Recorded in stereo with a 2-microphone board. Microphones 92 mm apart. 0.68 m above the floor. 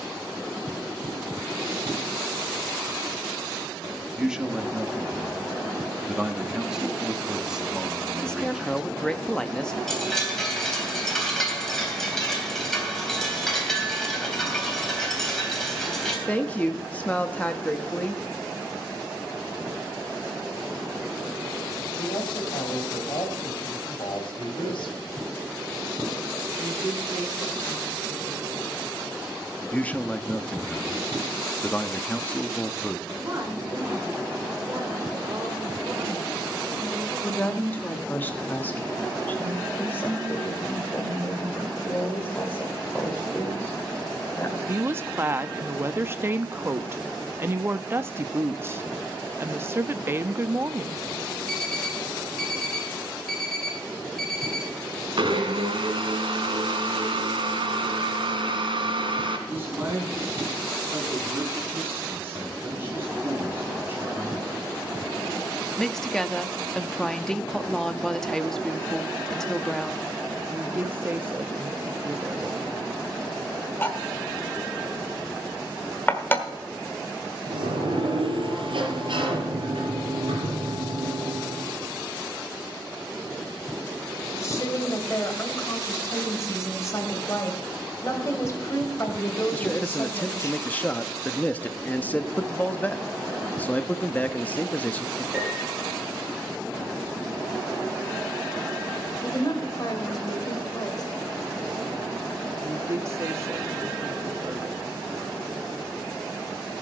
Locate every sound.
4.2 s a man speaking: 10° right (ahead or behind), 1.2 m
8.2 s a man speaking: 10° left (ahead or behind), 0.6 m
9.9 s a chime: 5° left (ahead or behind), 3.5 m
16.3 s a woman speaking: 20° left (ahead or behind), 0.8 m
22.0 s a man speaking: 75° left (ahead or behind), 3 m
26.6 s a woman speaking: 5° left (ahead or behind), 4 m
29.7 s a man speaking: 15° left (ahead or behind), 0.7 m
33.1 s a woman speaking: 30° right (ahead or behind), 1.8 m
37.2 s a woman speaking: 20° left (ahead or behind), 1.5 m
39.4 s a woman speaking: 25° left (ahead or behind), 2 m
44.7 s a woman speaking: 25° right (ahead or behind), 0.5 m
51.5 s an alarm: centre (ahead or behind), 5.5 m
55.2 s a blender: 75° right (ahead or behind), 2.5 m
59.5 s a man speaking: 25° right (ahead or behind), 6 m
65.8 s a woman speaking: 5° left (ahead or behind), 0.8 m
70.5 s a woman speaking: 20° right (ahead or behind), 0.5 m
73.8 s cutlery clinking: 25° left (ahead or behind), 1.3 m
77.5 s a sliding door: 70° right (ahead or behind), 3.5 m
84.4 s a woman speaking: 35° left (ahead or behind), 3 m
89.5 s a man speaking: 20° left (ahead or behind), 0.6 m
95.3 s a piano: 15° right (ahead or behind), 6.5 m
99.2 s a woman speaking: 50° left (ahead or behind), 2.5 m
102.6 s a woman speaking: 30° right (ahead or behind), 0.7 m